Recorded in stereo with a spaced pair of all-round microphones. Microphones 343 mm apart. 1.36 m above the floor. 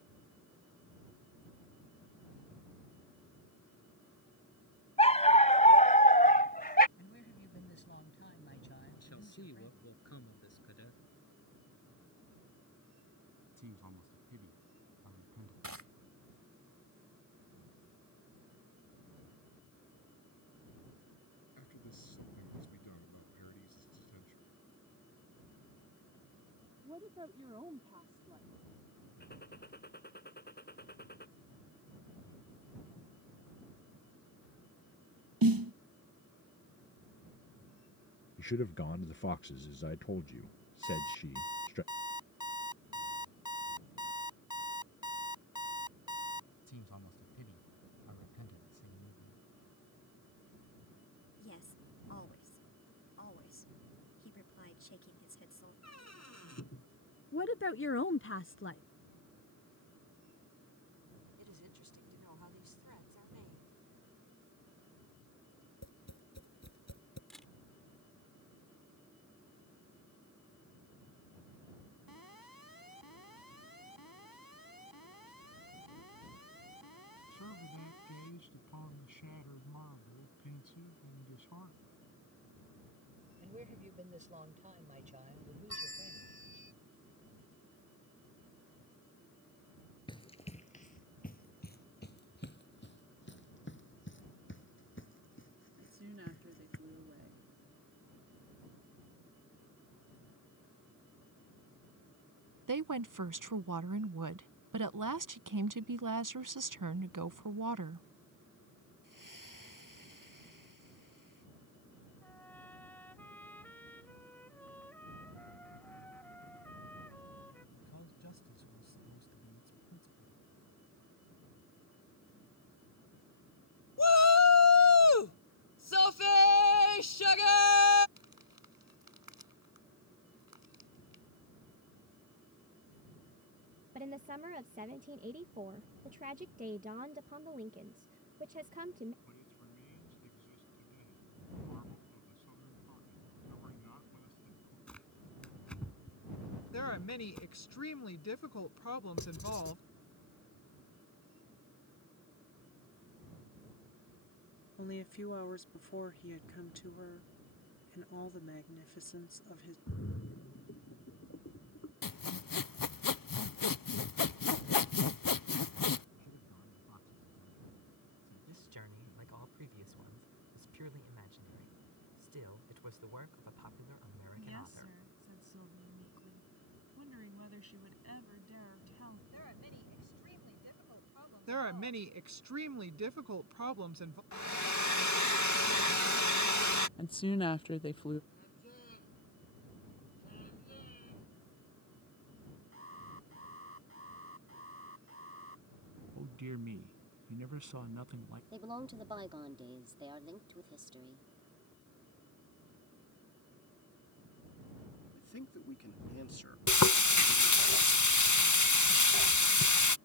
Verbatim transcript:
And where have you been this long time, my child? Shall see what will come of this, cadet. It seems almost a pity, unrepentable. After this, something must be done about Paradis' detention. What about your own past life? You should have gone to the foxes as I told you, said she. Stra Seems almost a pity. I repented the same evening. Yes, always. Always, he replied, shaking his head slowly. What about your own past life? It is interesting to know how these threads are made. Servadac gazed upon the shattered marble, pensive and disheartened. And where have you been this long time, my child, and who's your friend? Soon after, they flew away. They went first for water and wood, but at last it came to be Lazarus's turn to go for water. Because justice was supposed to be its principle. Woo! Sophie Sugar! But in the summer of seventeen eighty-four, the tragic day dawned upon the Lincolns, which has come to... But its remains exist today, marble of the southern pocket, covering not less than two. There are many extremely difficult problems involved. Only a few hours before he had come to her in all the magnificence of his... Purely imaginary. Still, it was the work of a popular American yes, author. Yes, sir, said Sylvia meekly, wondering whether she would ever dare tell. There are many extremely difficult problems. There are many extremely difficult problems involved. And soon after, they flew. Oh dear me. You never saw nothing like... They belong to the bygone days. They are linked with history. I think that we can answer...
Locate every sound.
5.0 s a dog barking: 20° left (ahead or behind); by 6.9 s 30° left (ahead or behind)
7.0 s a man speaking: 30° left (ahead or behind)
8.9 s a man speaking: 45° left (ahead or behind)
13.6 s a man speaking: 65° right (ahead or behind)
15.6 s crushing: 75° right (ahead or behind)
21.6 s a man speaking: 75° left (ahead or behind)
26.8 s a woman speaking: 15° right (ahead or behind)
29.2 s a gunshot: 30° left (ahead or behind)
35.4 s a snare drum: 80° right
38.4 s a man speaking: 35° left (ahead or behind)
40.8 s an alarm clock: 60° left (ahead or behind)
46.7 s a man speaking: 70° left (ahead or behind)
51.4 s a woman speaking: 40° left (ahead or behind)
55.8 s a squeak: 50° left (ahead or behind)
57.3 s a woman speaking: 35° left (ahead or behind)
61.4 s a woman speaking: 85° right
65.8 s tapping: 50° left (ahead or behind)
67.3 s a camera shutter: centre (ahead or behind)
72.1 s an alarm: 85° left
77.3 s a man speaking: 65° left (ahead or behind)
83.4 s a man speaking: 20° right (ahead or behind)
85.7 s a bell: 50° left (ahead or behind)
90.1 s running footsteps: 15° left (ahead or behind); by 96.8 s 35° left (ahead or behind)
95.8 s a woman speaking: 40° right (ahead or behind)
102.7 s a woman speaking: 65° right (ahead or behind)
109.0 s a splash: 70° right (ahead or behind)
112.2 s a trumpet: 5° left (ahead or behind)
117.8 s a man speaking: 50° left (ahead or behind)
124.0 s a shout: 50° left (ahead or behind)
128.2 s crumpling: 80° right
133.9 s a woman speaking: 25° right (ahead or behind)
139.2 s a man speaking: 70° left (ahead or behind)
144.9 s tearing paper: 5° left (ahead or behind)
146.7 s a woman speaking: 50° left (ahead or behind)
149.2 s writing: 55° left (ahead or behind)
154.8 s a woman speaking: 35° left (ahead or behind)
159.9 s a splash: 45° left (ahead or behind)
162.0 s sawing: 75° left (ahead or behind)
166.2 s a man speaking: 65° left (ahead or behind)
168.5 s a man speaking: 80° right
174.4 s a woman speaking: 45° right (ahead or behind)
179.3 s a woman speaking: 80° right
181.5 s a woman speaking: 55° right (ahead or behind)
184.3 s a hair dryer: 55° left (ahead or behind)
187.0 s a woman speaking: 15° left (ahead or behind)
188.3 s a man speaking: 25° left (ahead or behind)
192.7 s an alarm: 40° right (ahead or behind)
196.2 s a man speaking: 60° right (ahead or behind)
198.5 s a woman speaking: 15° right (ahead or behind)
205.1 s a man speaking: 45° left (ahead or behind)
206.7 s frying: 60° left (ahead or behind)